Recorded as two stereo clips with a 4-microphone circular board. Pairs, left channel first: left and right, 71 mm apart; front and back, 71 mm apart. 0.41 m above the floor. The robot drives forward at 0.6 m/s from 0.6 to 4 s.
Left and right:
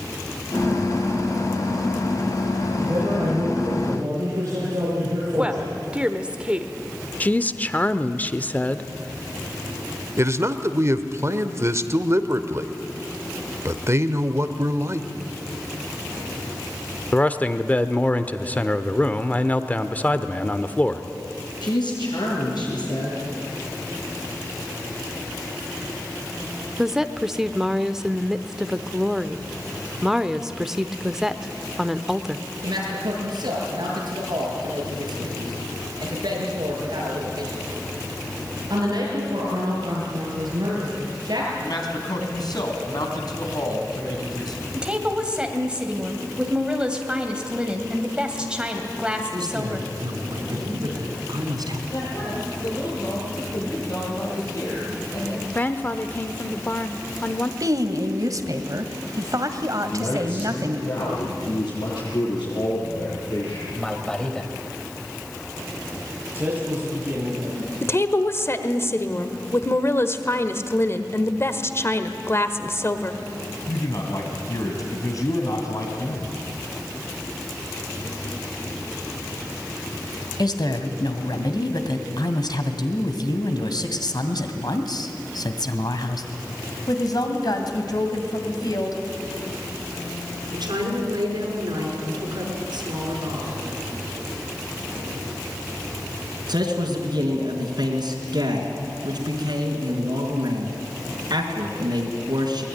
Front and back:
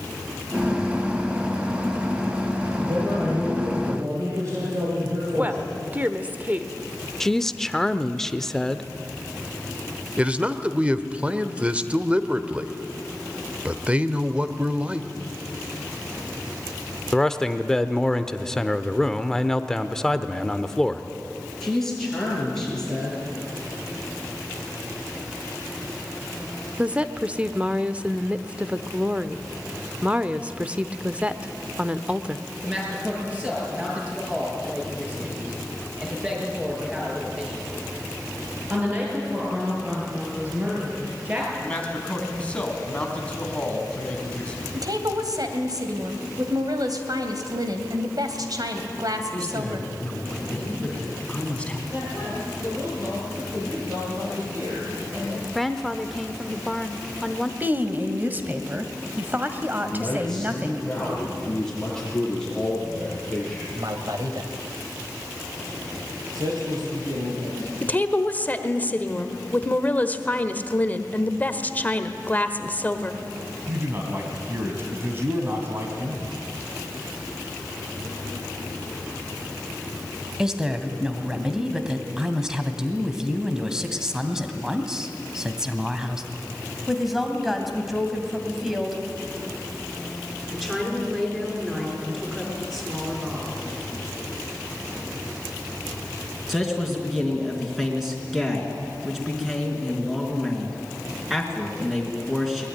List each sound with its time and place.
2.8 s a man speaking: 135° right, 9 m; by 5.7 s 140° right, 9.5 m
5.3 s a woman speaking: 145° right, 1.3 m
7.2 s a woman speaking: 75° left, 0.8 m
10.2 s a man speaking: 115° right, 1.0 m
17.1 s a man speaking: 70° left, 0.9 m
21.6 s a woman speaking: 85° left, 8 m
26.8 s a woman speaking: 160° right, 0.8 m
32.6 s a man speaking: 110° right, 7.5 m
38.7 s a woman speaking: 115° right, 7.5 m
41.6 s a man speaking: 70° left, 4 m
44.7 s a woman speaking: 165° right, 2.5 m
49.3 s a woman speaking: 75° right, 4 m
51.9 s a woman speaking: 120° left, 10 m
55.5 s a woman speaking: 85° left, 0.8 m
57.6 s a woman speaking: 120° right, 1.8 m
59.8 s a man speaking: 80° left, 8.5 m
63.8 s a man speaking: 170° left, 2.5 m
66.3 s a man speaking: 155° right, 7.5 m
67.8 s a woman speaking: 55° left, 1.4 m
73.7 s a man speaking: 125° left, 3 m
80.4 s a woman speaking: 100° left, 2 m
86.9 s a woman speaking: 90° left, 3 m
90.5 s a woman speaking: 95° right, 6.5 m
96.5 s a man speaking: 95° right, 4.5 m